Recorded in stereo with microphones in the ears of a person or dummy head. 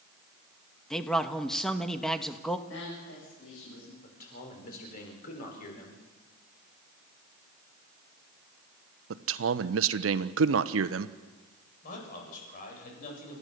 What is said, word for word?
They brought home so many bags of gold. But Tom and Mister Damon could not hear them. But Tom and Mister Damon could not hear them. My father's pride had nothing of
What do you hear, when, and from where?
0.9 s a man speaking: 5° left (ahead or behind), 1.3 m
2.7 s a woman speaking: 85° left, 7 m
4.0 s a man speaking: 50° left (ahead or behind), 4.5 m
9.1 s a man speaking: 75° right (ahead or behind), 1.0 m
11.8 s a man speaking: 50° left (ahead or behind), 7.5 m